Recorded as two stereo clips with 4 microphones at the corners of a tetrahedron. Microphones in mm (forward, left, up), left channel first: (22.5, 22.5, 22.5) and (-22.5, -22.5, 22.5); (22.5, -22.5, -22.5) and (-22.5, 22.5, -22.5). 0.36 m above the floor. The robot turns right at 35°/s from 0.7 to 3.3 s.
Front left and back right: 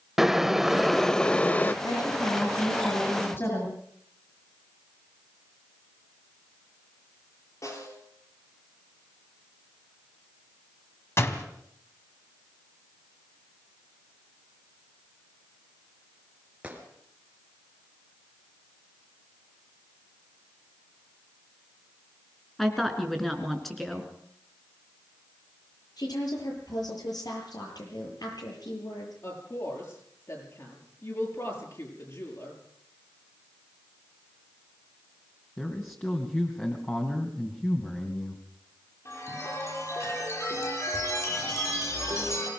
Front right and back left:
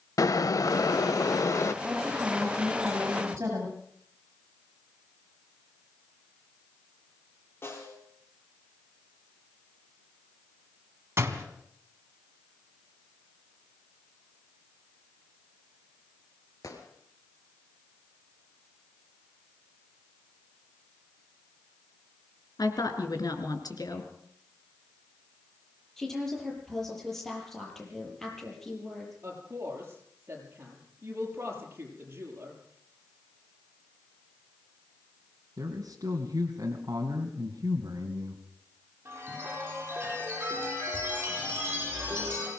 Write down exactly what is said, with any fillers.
चलो। I thought you would not want to go. She turns with her proposal to a staff doctor who, after a few words, "Of course," said the Count, "you will prosecute the jeweler." There is still youth and honor and humor in you.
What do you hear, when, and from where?
0.2 s boiling: 50° right, 0.5 m; by 1.7 s 15° right, 0.5 m
1.8 s a woman speaking: 40° left, 7 m; by 3.8 s 90° left, 7 m
7.6 s a snare drum: 10° left, 5 m
11.2 s a door slam: 90° left, 2.5 m
16.6 s a gunshot: 65° right, 3.5 m
22.6 s a woman speaking: 45° right, 4 m
26.0 s a woman speaking: 40° left, 8.5 m
29.2 s a woman speaking: 80° left, 8 m
35.6 s a man speaking: 105° left, 2.5 m
39.0 s a chime: 80° left, 9.5 m